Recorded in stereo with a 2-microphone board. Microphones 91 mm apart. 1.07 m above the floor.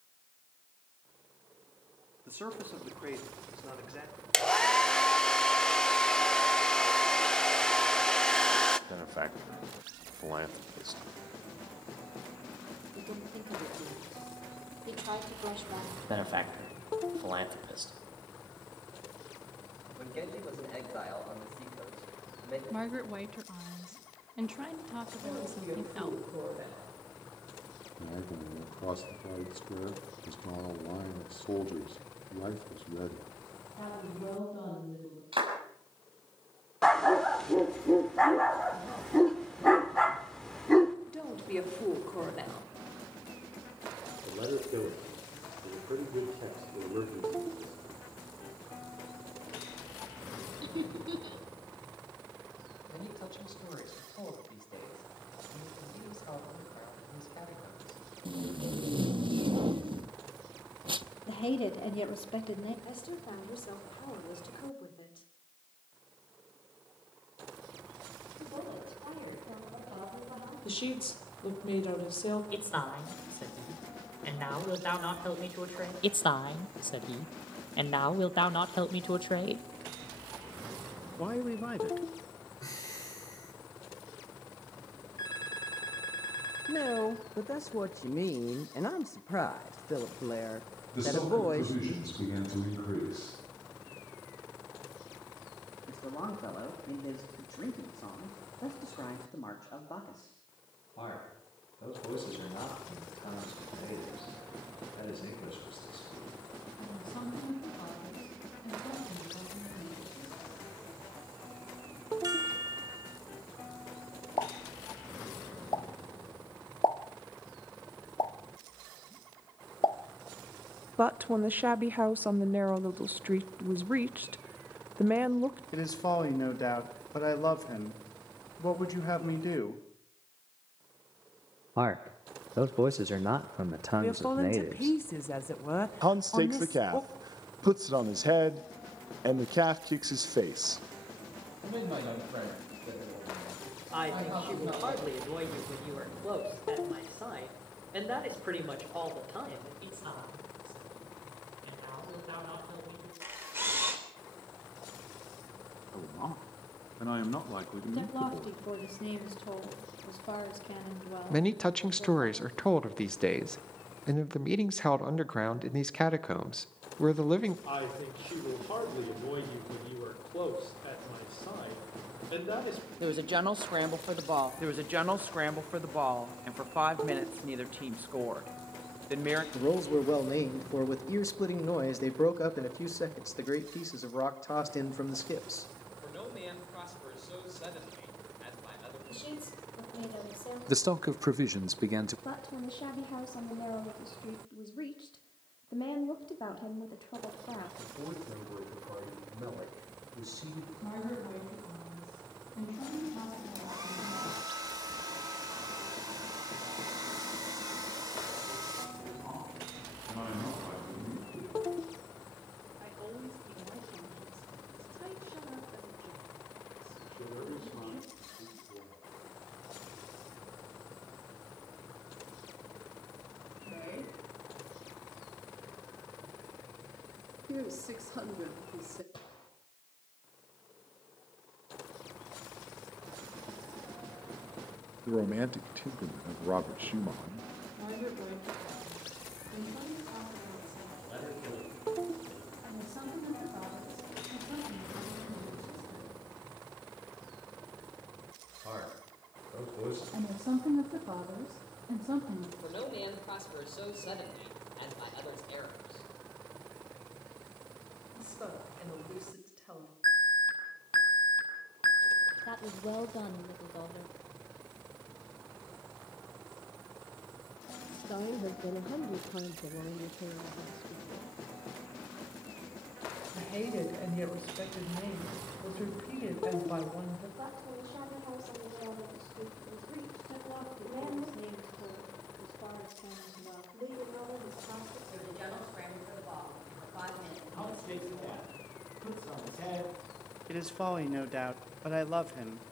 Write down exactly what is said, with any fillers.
The surface of the crater is not exactly... In fact, philanthropist. He didn't think of it too much. He tried to brush back. Benefactor. Philanthropist. When Genji was in exile on the seacoast, Margaret wiped her eyes and tried to talk about something else. Diagonally across the wide square was drawn a line of soldiers, rifles ready. That was well done, little. Don't be a fool, Coronel. The letter Philip is a pretty good text for emergency. Many touching stories are told these days, and you can use how underground in these categories. The hated and yet respected Nick. Esther found herself powerless to cope with it. The sheets look made out of silk. It's thine, said he. And now wilt thou not help me to a trade? It's thine, said he. And now wilt thou not help me to a trade? Why revive it? No, but that's what you mean, and I'm surprised, Philip Blair, the that a voice... The provisions began to increase. Mister Longfellow, in his drinking song, thus describes the March of Bacchus. Mark, those voices are not from the tongues of the natives. That is English was this school. Something of Bacchus, and something of But when the shabby house on the narrow little street was reached, the man looked... It is folly, no doubt, but I love him. What would you have me do? Mark, those voices are not from the tongues of natives. We are fallen to pieces, as it were. Hans takes the calf, puts it on his head, and the calf kicks his face. Come in, my young friend. I think she will hardly annoy you when you are close at my side, and that is pretty much all the time. It's not. And how wilt thou not help me? Oh, not. And I am not likely to meet the boy. Lofty for this name is told, as far as canon dwell. Many touching stories are told of these days, and of the meetings held underground in these catacombs, where the living... I think she will hardly annoy you when you are close at my side, and that is... There was a general scramble for the ball. There was a general scramble for the ball, and for five minutes neither team scored. Then Merrick... The rolls were well named, for with ear-splitting noise they broke up in a few seconds, the great pieces of rock tossed in from the skips. The stock of provisions began to... But when the shabby house on the narrow little street was reached, the man looked about him with a troubled frown. The fourth member of the party, Mellick, was seated... Margaret waved her arms and tried to talk about I always keep my chances tight shut up as a joke. Sure is mine. Here's six hundred, he said. The romantic temperament of Robert Schumann. Margaret Boyd. And there's something of the fathers, and something... For no man prospers so suddenly as by others' errors. Spoke in a lucid tone. That was well done, little daughter. Stein has been a hundred times along your tale of us before. A hated and yet respected name was repeated as by one... But when the shabby house on the narrow of the street was reached, the man's name was told, as far as canon dwell. Legal knowledge is constant. There was a general scramble for the ball for five minutes. Hans takes the cat, puts it on his head. It is folly, no doubt, but I love him.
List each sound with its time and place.
2.3 s a man speaking: 25° right (ahead or behind), 2.5 m; by 4.2 s 10° right (ahead or behind), 4 m
4.3 s a hair dryer: 10° left (ahead or behind), 0.7 m
8.9 s a man speaking: 50° right (ahead or behind), 0.8 m
12.9 s a woman speaking: 70° right (ahead or behind), 2.5 m
16.1 s a man speaking: 55° right (ahead or behind), 2.5 m
20.0 s a man speaking: 15° left (ahead or behind), 6 m
22.7 s a woman speaking: 10° right (ahead or behind), 1.4 m
25.1 s a woman speaking: 35° right (ahead or behind), 5.5 m
28.0 s a man speaking: 75° left (ahead or behind), 1.9 m
33.8 s a woman speaking: 45° left (ahead or behind), 8.5 m
35.3 s a clap: 85° right, 6.5 m
36.8 s a dog barking: 5° left (ahead or behind), 0.7 m
41.1 s a woman speaking: 10° left (ahead or behind), 3 m
44.2 s a man speaking: 70° right (ahead or behind), 2.5 m
50.6 s laughter: 55° right (ahead or behind), 2.5 m
52.9 s a man speaking: 50° left (ahead or behind), 5.5 m
58.2 s tape being pulled: 65° right (ahead or behind), 0.7 m
61.3 s a woman speaking: 85° left, 2.0 m
62.9 s a woman speaking: 70° left (ahead or behind), 2.5 m
68.4 s a woman speaking: 85° right, 7.5 m
70.7 s a woman speaking: 85° left, 2.5 m
72.5 s a man speaking: 20° left (ahead or behind), 3 m
76.0 s a man speaking: 65° left (ahead or behind), 0.8 m
81.2 s a man speaking: 15° left (ahead or behind), 0.7 m
82.6 s breathing: 40° left (ahead or behind), 5 m
85.2 s a phone ringing: 45° left (ahead or behind), 1.6 m
86.7 s a woman speaking: 35° left (ahead or behind), 0.6 m
90.9 s a man speaking: 40° left (ahead or behind), 7 m
95.9 s a man speaking: 45° left (ahead or behind), 2.5 m
101.0 s a man speaking: 75° left (ahead or behind), 8 m
106.8 s a woman speaking: 60° left (ahead or behind), 7.5 m
112.2 s a chime: 45° right (ahead or behind), 0.9 m
114.4 s a pop: 55° left (ahead or behind), 0.5 m
121.0 s a woman speaking: 20° right (ahead or behind), 0.5 m
125.7 s a man speaking: 45° left (ahead or behind), 1.6 m
131.8 s a man speaking: 35° right (ahead or behind), 0.6 m
134.0 s a woman speaking: 25° left (ahead or behind), 0.7 m
136.0 s a man speaking: 45° right (ahead or behind), 0.6 m
141.6 s a man speaking: 75° right (ahead or behind), 5 m
143.9 s a woman speaking: 15° right (ahead or behind), 3 m
149.8 s a man speaking: 65° right (ahead or behind), 10 m
153.2 s a camera shutter: 25° right (ahead or behind), 3.5 m
155.9 s a man speaking: 50° left (ahead or behind), 1.1 m
157.9 s a woman speaking: 85° left, 1.9 m
161.3 s a man speaking: 10° left (ahead or behind), 0.6 m
167.7 s a woman speaking: 75° left (ahead or behind), 3.5 m
173.0 s a woman speaking: 60° right (ahead or behind), 0.8 m
174.6 s a woman speaking: 20° right (ahead or behind), 1.0 m
179.5 s a man speaking: 35° left (ahead or behind), 1.3 m
186.0 s a man speaking: centre (ahead or behind), 4.5 m
189.1 s a woman speaking: 75° left (ahead or behind), 5 m
190.7 s a man speaking: 40° right (ahead or behind), 0.6 m
192.2 s a woman speaking: 60° left (ahead or behind), 1.9 m
197.8 s a man speaking: 45° right (ahead or behind), 4 m
200.8 s a woman speaking: 30° left (ahead or behind), 7.5 m
203.6 s a hair dryer: 45° right (ahead or behind), 3 m
209.0 s a man speaking: centre (ahead or behind), 10 m
212.8 s a woman speaking: 30° right (ahead or behind), 3.5 m
217.0 s a man speaking: 80° left, 4 m
223.6 s a woman speaking: 30° left (ahead or behind), 6.5 m
227.5 s a woman speaking: 35° right (ahead or behind), 2.5 m
229.1 s a gunshot: 65° left (ahead or behind), 6 m
235.1 s a man speaking: 20° right (ahead or behind), 0.9 m
237.8 s a woman speaking: 55° right (ahead or behind), 3 m
241.0 s a man speaking: 5° left (ahead or behind), 7.5 m
242.6 s a woman speaking: 30° right (ahead or behind), 6 m
248.6 s a man speaking: 25° right (ahead or behind), 5 m
250.1 s a woman speaking: 50° right (ahead or behind), 2 m
252.6 s a man speaking: 80° left, 4.5 m
258.1 s a woman speaking: 10° right (ahead or behind), 4 m
260.0 s an alarm: 75° left (ahead or behind), 7 m
262.4 s a woman speaking: 75° left (ahead or behind), 1.4 m
267.9 s a woman speaking: 60° left (ahead or behind), 0.9 m
273.3 s a woman speaking: 15° left (ahead or behind), 4.5 m
277.4 s a woman speaking: 55° right (ahead or behind), 3 m
280.3 s a woman speaking: 75° left (ahead or behind), 2.5 m
283.7 s a woman speaking: 50° right (ahead or behind), 4 m
285.1 s a woman speaking: 10° right (ahead or behind), 8 m
287.5 s a man speaking: 20° left (ahead or behind), 9.5 m
290.5 s a man speaking: 10° right (ahead or behind), 0.9 m